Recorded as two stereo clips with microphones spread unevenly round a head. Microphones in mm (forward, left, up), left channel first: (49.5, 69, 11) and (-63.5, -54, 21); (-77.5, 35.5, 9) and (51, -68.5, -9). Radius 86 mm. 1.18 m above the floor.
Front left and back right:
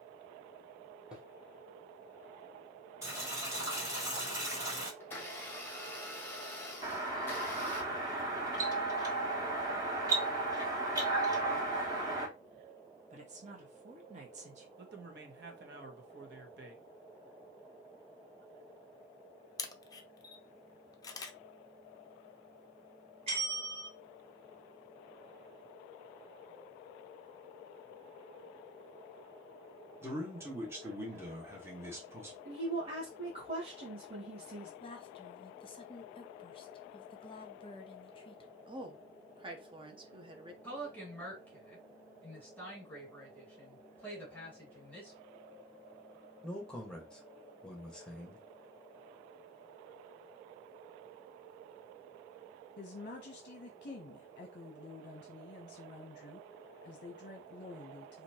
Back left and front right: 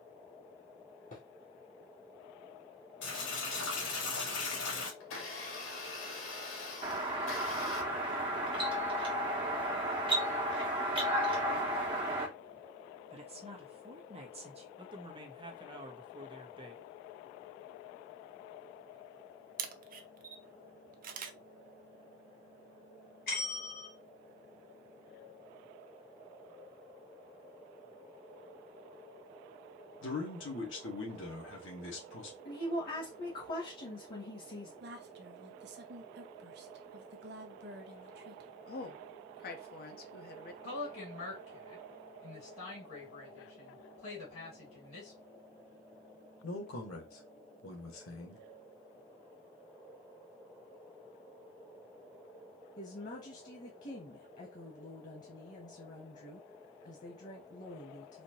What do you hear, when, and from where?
1.1 s footsteps: 150° left, 1.9 m
3.0 s boiling: 155° left, 2.5 m
5.0 s a blender: 125° left, 1.3 m
6.8 s a doorbell: 70° right, 1.5 m
13.1 s a woman speaking: 85° right, 1.1 m
14.8 s a man speaking: 100° right, 1.1 m
19.6 s a camera shutter: 15° right, 0.5 m
23.3 s a bell: 170° left, 2.5 m
30.0 s a man speaking: 150° left, 1.5 m
32.5 s a woman speaking: 170° left, 1.6 m
34.8 s a woman speaking: 10° right, 0.9 m
38.7 s a woman speaking: 165° left, 0.8 m
40.6 s a woman speaking: 125° left, 2.5 m
46.4 s a man speaking: 135° left, 1.4 m
52.8 s a woman speaking: 90° left, 0.8 m